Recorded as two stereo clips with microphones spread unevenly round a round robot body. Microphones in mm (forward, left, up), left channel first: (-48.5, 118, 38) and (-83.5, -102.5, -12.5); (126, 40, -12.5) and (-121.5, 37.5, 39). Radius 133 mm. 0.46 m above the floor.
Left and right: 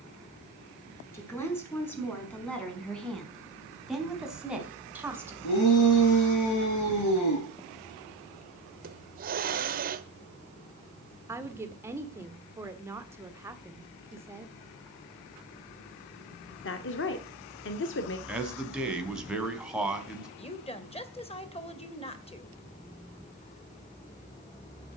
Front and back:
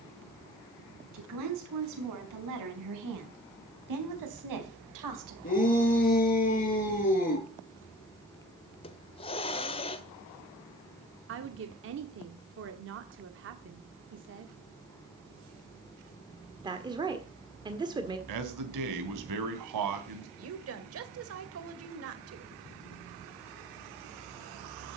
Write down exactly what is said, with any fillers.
She glanced once more at the letter in her hand, then with a sniff, tossed it. Ooh. I would give anything for it not to have happened, he said. That is right, and this would make... As the day was very hot and... You've done just as I told you not to.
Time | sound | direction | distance
1.1 | a woman speaking | 160° left | 6 m
5.4 | a shout | 55° left | 6 m
8.8 | a hiss | 60° right | 0.9 m
11.3 | a woman speaking | 155° right | 1.3 m
16.6 | a woman speaking | 100° left | 1.4 m
18.3 | a man speaking | straight behind | 3.5 m
20.4 | a woman speaking | 150° left | 2.5 m